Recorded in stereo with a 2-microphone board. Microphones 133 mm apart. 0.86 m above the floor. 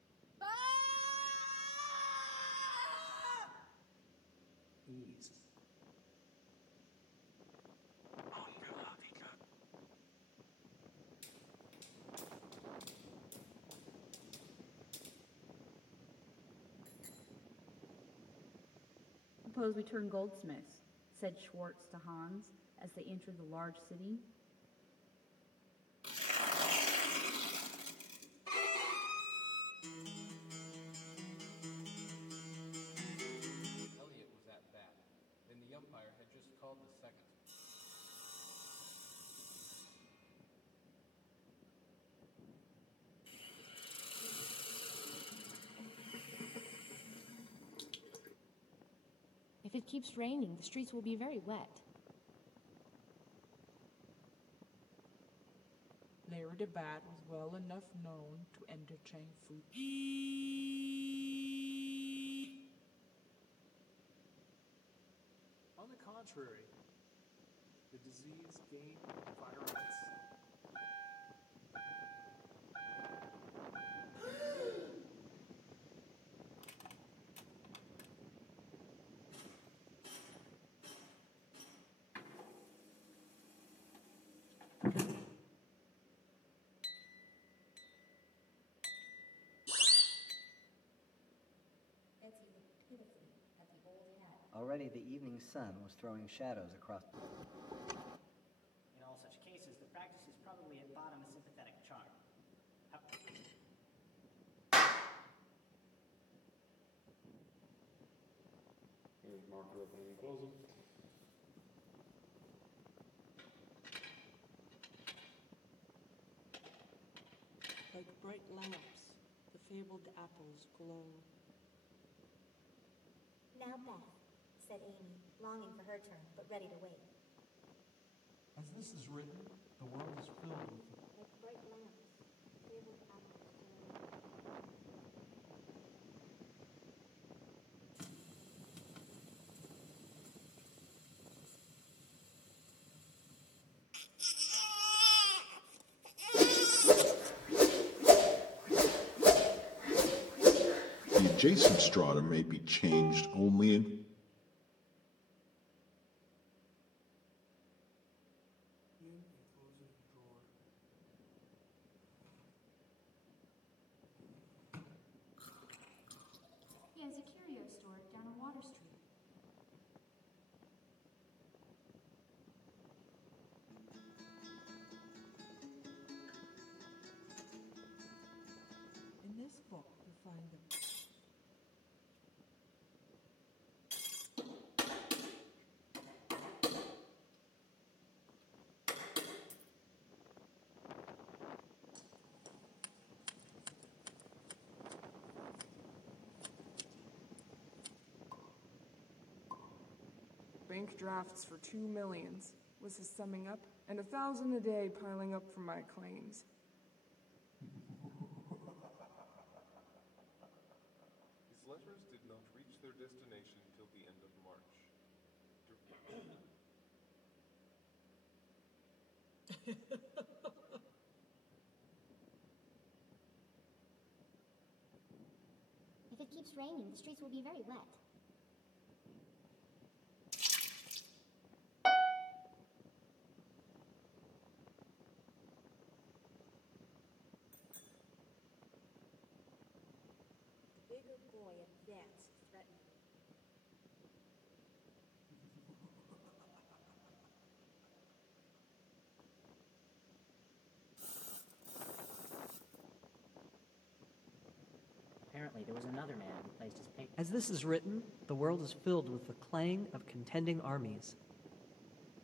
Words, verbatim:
Ease. Ungeradige. Suppose we turn goldsmiths, said Schwartz to Hans as they entered the large city. Elliot was at bat. Then the umpire had just called the second. If it keeps raining, the streets will be very wet. Larry the Bat was well enough known to entertain food. On the contrary, the disease gained virulence. Betsy looked pitifully at the old hat. Already the evening sun was throwing shadows across. In all such cases, the practice is probably at bottom a sympathetic charm. Up. Here's marker opening and closing. Like bright lamps, the fabled apples glow. Now, Beth, said Amy, longing for her turn, but ready to wait. As this is written, the world is filled with it. Like bright lamps, fabled apples glow. The adjacent strata may be changed only in He has a curio store down on Water Street. In this book, you'll find them. Bank drafts for two millions was his summing up, and a thousand a day piling up for my claims. His letters did not reach their destination till the end of March. If it keeps raining, the streets will be very wet. Boy advanced threateningly. Apparently there was another man who placed his paper. As this is written, the world is filled with the clang of contending armies.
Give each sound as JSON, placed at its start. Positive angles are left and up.
{"t": 0.4, "sound": "a shout", "side_deg": -30, "distance_m": 0.5}
{"t": 4.9, "sound": "a man speaking", "side_deg": -30, "distance_m": 2.5}
{"t": 8.3, "sound": "whispering", "side_deg": 25, "distance_m": 0.6}
{"t": 11.2, "sound": "a pop", "side_deg": -40, "distance_m": 6.0}
{"t": 16.9, "sound": "a bicycle bell", "side_deg": -5, "distance_m": 8.0}
{"t": 19.5, "sound": "a woman speaking", "side_deg": -15, "distance_m": 0.8}
{"t": 26.0, "sound": "tearing paper", "side_deg": -45, "distance_m": 4.0}
{"t": 28.5, "sound": "a violin", "side_deg": 30, "distance_m": 3.0}
{"t": 29.8, "sound": "a guitar", "side_deg": -5, "distance_m": 5.0}
{"t": 34.0, "sound": "a man speaking", "side_deg": 25, "distance_m": 3.5}
{"t": 37.5, "sound": "sawing", "side_deg": -65, "distance_m": 7.0}
{"t": 43.3, "sound": "a hiss", "side_deg": 40, "distance_m": 0.6}
{"t": 49.6, "sound": "a woman speaking", "side_deg": 50, "distance_m": 0.6}
{"t": 56.3, "sound": "a woman speaking", "side_deg": 5, "distance_m": 0.7}
{"t": 59.7, "sound": "a phone buzzing", "side_deg": 10, "distance_m": 1.7}
{"t": 65.8, "sound": "a man speaking", "side_deg": 25, "distance_m": 1.6}
{"t": 69.7, "sound": "a chime", "side_deg": 35, "distance_m": 2.5}
{"t": 74.2, "sound": "breathing", "side_deg": -25, "distance_m": 3.0}
{"t": 76.6, "sound": "crushing", "side_deg": 55, "distance_m": 1.2}
{"t": 79.3, "sound": "a rattle", "side_deg": -45, "distance_m": 9.5}
{"t": 82.2, "sound": "a door slam", "side_deg": 15, "distance_m": 4.5}
{"t": 86.8, "sound": "a clink", "side_deg": -5, "distance_m": 2.0}
{"t": 89.7, "sound": "a siren", "side_deg": 45, "distance_m": 5.5}
{"t": 92.2, "sound": "a woman speaking", "side_deg": 45, "distance_m": 6.0}
{"t": 94.5, "sound": "a man speaking", "side_deg": -10, "distance_m": 1.1}
{"t": 97.1, "sound": "a bell", "side_deg": -30, "distance_m": 0.7}
{"t": 98.9, "sound": "a man speaking", "side_deg": 20, "distance_m": 6.0}
{"t": 103.1, "sound": "cutlery clinking", "side_deg": -55, "distance_m": 3.0}
{"t": 104.7, "sound": "a clap", "side_deg": -5, "distance_m": 2.5}
{"t": 109.2, "sound": "writing", "side_deg": -10, "distance_m": 6.5}
{"t": 113.4, "sound": "a dropped coin", "side_deg": 15, "distance_m": 5.5}
{"t": 117.9, "sound": "a woman speaking", "side_deg": 50, "distance_m": 1.2}
{"t": 123.5, "sound": "a woman speaking", "side_deg": 40, "distance_m": 3.0}
{"t": 128.6, "sound": "a man speaking", "side_deg": 40, "distance_m": 5.0}
{"t": 131.2, "sound": "a woman speaking", "side_deg": 10, "distance_m": 3.5}
{"t": 137.9, "sound": "a running tap", "side_deg": -5, "distance_m": 2.5}
{"t": 143.9, "sound": "a baby crying", "side_deg": -65, "distance_m": 0.8}
{"t": 146.3, "sound": "a whoosh", "side_deg": 10, "distance_m": 5.5}
{"t": 151.2, "sound": "a man speaking", "side_deg": 30, "distance_m": 1.1}
{"t": 152.9, "sound": "a piano", "side_deg": -70, "distance_m": 0.6}
{"t": 159.0, "sound": "a drawer", "side_deg": -20, "distance_m": 2.0}
{"t": 165.4, "sound": "chewing", "side_deg": 40, "distance_m": 8.0}
{"t": 166.9, "sound": "a woman speaking", "side_deg": 40, "distance_m": 5.5}
{"t": 173.7, "sound": "a guitar", "side_deg": 10, "distance_m": 4.5}
{"t": 179.2, "sound": "a woman speaking", "side_deg": 50, "distance_m": 1.4}
{"t": 180.7, "sound": "cutlery clinking", "side_deg": 60, "distance_m": 1.0}
{"t": 184.4, "sound": "hammering", "side_deg": -35, "distance_m": 6.5}
{"t": 189.5, "sound": "a dropped coin", "side_deg": -75, "distance_m": 1.8}
{"t": 191.9, "sound": "scissors", "side_deg": -35, "distance_m": 0.8}
{"t": 198.3, "sound": "a pop", "side_deg": -35, "distance_m": 5.5}
{"t": 200.7, "sound": "a woman speaking", "side_deg": -20, "distance_m": 0.9}
{"t": 207.6, "sound": "laughter", "side_deg": -5, "distance_m": 5.5}
{"t": 211.5, "sound": "a man speaking", "side_deg": 20, "distance_m": 3.0}
{"t": 215.9, "sound": "a cough", "side_deg": -50, "distance_m": 3.5}
{"t": 219.5, "sound": "a giggle", "side_deg": -45, "distance_m": 1.2}
{"t": 226.1, "sound": "a woman speaking", "side_deg": -35, "distance_m": 1.0}
{"t": 230.3, "sound": "a splash", "side_deg": -60, "distance_m": 2.0}
{"t": 231.8, "sound": "a piano", "side_deg": 0, "distance_m": 0.8}
{"t": 237.5, "sound": "a bicycle bell", "side_deg": -10, "distance_m": 6.0}
{"t": 240.8, "sound": "a woman speaking", "side_deg": 15, "distance_m": 3.0}
{"t": 245.3, "sound": "laughter", "side_deg": -20, "distance_m": 9.0}
{"t": 251.0, "sound": "a splash", "side_deg": -60, "distance_m": 1.2}
{"t": 255.2, "sound": "a man speaking", "side_deg": 5, "distance_m": 0.7}
{"t": 257.2, "sound": "a man speaking", "side_deg": 5, "distance_m": 0.6}